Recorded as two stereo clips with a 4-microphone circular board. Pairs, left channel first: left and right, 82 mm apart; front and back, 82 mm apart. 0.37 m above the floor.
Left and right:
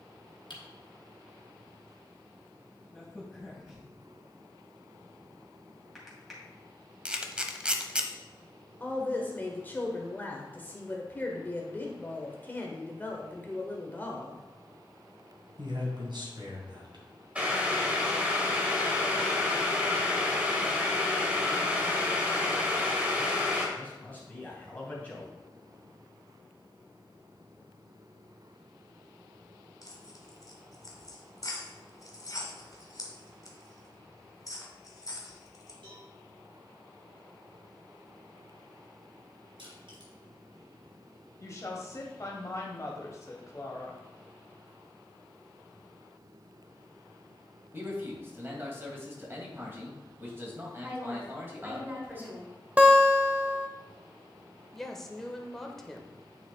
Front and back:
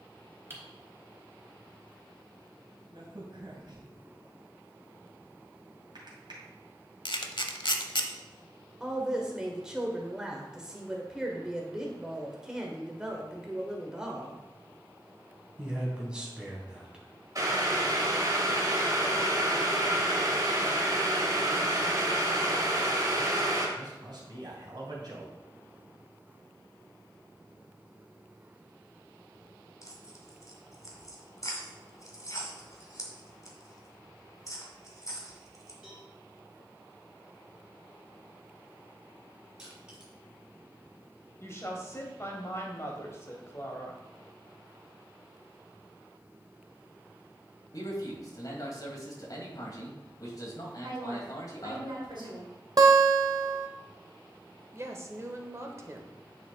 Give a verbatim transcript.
knuckle crack. All this made the children laugh to see what appeared to be a big ball of candy develop into a little dog. He had been spared that. This must be a hell of a joke. You shall sit by my mother, said Clara. We refuse to lend our services to any party which does not act by authority of... Yes, Newland loved him.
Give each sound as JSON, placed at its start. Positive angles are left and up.
{"t": 0.5, "sound": "typing on a keyboard", "azimuth_deg": 115, "distance_m": 2.5}
{"t": 2.9, "sound": "a crack", "azimuth_deg": 180, "distance_m": 2.5}
{"t": 7.0, "sound": "a camera shutter", "azimuth_deg": -15, "distance_m": 0.7}
{"t": 8.8, "sound": "a woman speaking", "azimuth_deg": 110, "distance_m": 1.3}
{"t": 15.6, "sound": "a man speaking", "azimuth_deg": -100, "distance_m": 2.5}
{"t": 17.4, "sound": "boiling", "azimuth_deg": -160, "distance_m": 1.6}
{"t": 23.8, "sound": "a man speaking", "azimuth_deg": 155, "distance_m": 3.0}
{"t": 29.8, "sound": "tearing paper", "azimuth_deg": 50, "distance_m": 1.7}
{"t": 35.8, "sound": "a cowbell", "azimuth_deg": -95, "distance_m": 3.5}
{"t": 39.6, "sound": "crushing", "azimuth_deg": -100, "distance_m": 3.0}
{"t": 41.4, "sound": "a woman speaking", "azimuth_deg": 50, "distance_m": 1.6}
{"t": 47.7, "sound": "a man speaking", "azimuth_deg": -30, "distance_m": 2.0}
{"t": 50.8, "sound": "a woman speaking", "azimuth_deg": -160, "distance_m": 2.5}
{"t": 52.8, "sound": "a guitar", "azimuth_deg": -165, "distance_m": 0.7}
{"t": 54.7, "sound": "a woman speaking", "azimuth_deg": 170, "distance_m": 0.9}